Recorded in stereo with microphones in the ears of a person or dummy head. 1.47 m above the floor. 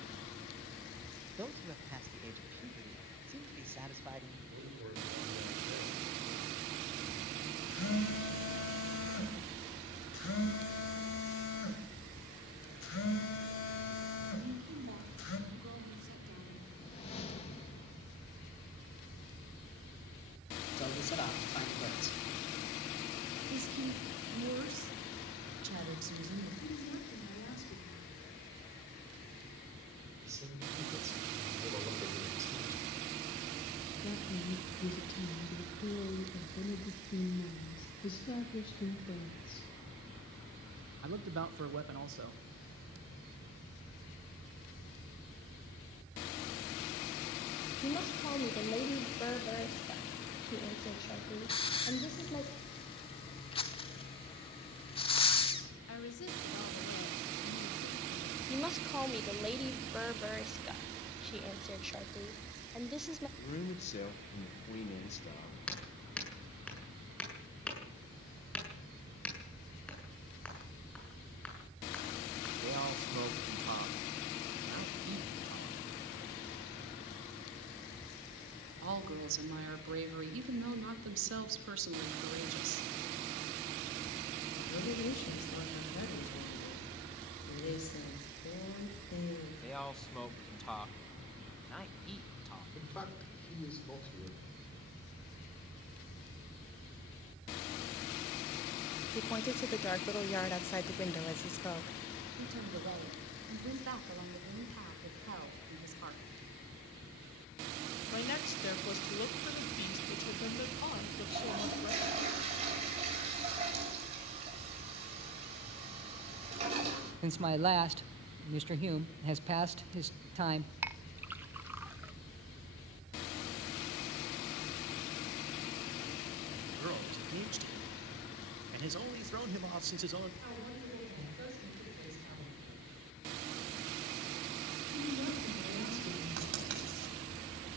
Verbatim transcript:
Those who have passed the age of puberty seem to be satisfied in any version of their appearance. Welcome back to Go and Sit Down. Joldi sara, find words. Is he worse? Chattered Susan. He's nothing, I asked him. Cindy gets a little lump in his tongue. Doctor used to visit him with a pair of Benedictine nuns, established in France. I looked about for a weapon also. You must call me the Lady Berberisca, she answered sharply, and this is like... I resisted all the way, and he agreed to it. You must call me the Lady Berberisca, she answered sharply, and this is my... The room itself, in the Queen Anne style. They all smoked and talked, and I eat and talk. All girls admire bravery, even though not themselves personally courageous. The revolutions thought her head was wandering, and they said one thing. They all smoked and talked, and I eat and talk. In fact, he is not here. He pointed to the dark little yard outside the window as he spoke. He turned away and went back along the green path with hell in his heart. My next step was to look for the beast which had been the cause of so much rain. Since my last, Mister Hume has passed his time. The girl was engaged to him and has only thrown him off since his own... Our wonderful home does make the place habitable. He's nothing, I asked of you.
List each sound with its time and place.
1.4 s a man speaking: 10° right (ahead or behind), 1.3 m
4.5 s a man speaking: 75° right (ahead or behind), 5.5 m
7.7 s a phone buzzing: 75° left (ahead or behind), 4 m
14.4 s a woman speaking: 90° right, 4.5 m
16.7 s a whoosh: 40° left (ahead or behind), 2.5 m
20.8 s a man speaking: 35° left (ahead or behind), 4 m
23.5 s a woman speaking: 75° right (ahead or behind), 2.5 m
26.6 s a woman speaking: 55° left (ahead or behind), 4.5 m
30.2 s a man speaking: 15° right (ahead or behind), 7 m
34.0 s a woman speaking: 30° left (ahead or behind), 1.8 m
41.0 s a man speaking: 85° right, 1.1 m
47.8 s a woman speaking: 25° left (ahead or behind), 2 m
51.5 s a hiss: 25° left (ahead or behind), 1.1 m
55.9 s a woman speaking: 75° left (ahead or behind), 1.8 m
58.5 s a woman speaking: centre (ahead or behind), 0.8 m
63.4 s a man speaking: 45° left (ahead or behind), 1.5 m
65.7 s hammering: 5° left (ahead or behind), 7.5 m
72.6 s a man speaking: 70° right (ahead or behind), 1.2 m
78.8 s a woman speaking: 85° right, 2.5 m
84.6 s a woman speaking: 85° left, 2.5 m
89.6 s a man speaking: centre (ahead or behind), 1.4 m
92.8 s a man speaking: 10° left (ahead or behind), 5.5 m
99.2 s a woman speaking: 15° left (ahead or behind), 0.8 m
102.4 s a woman speaking: 80° right, 2.5 m
108.1 s a woman speaking: 60° left (ahead or behind), 1.5 m
111.3 s a toilet flushing: 35° right (ahead or behind), 8.5 m
117.2 s a man speaking: 30° right (ahead or behind), 0.7 m
120.8 s a clink: 10° right (ahead or behind), 0.5 m
126.8 s a man speaking: 80° right, 1.6 m
130.4 s a woman speaking: 60° right (ahead or behind), 8 m
134.9 s a woman speaking: 60° right (ahead or behind), 6 m
136.4 s writing: 75° right (ahead or behind), 7.5 m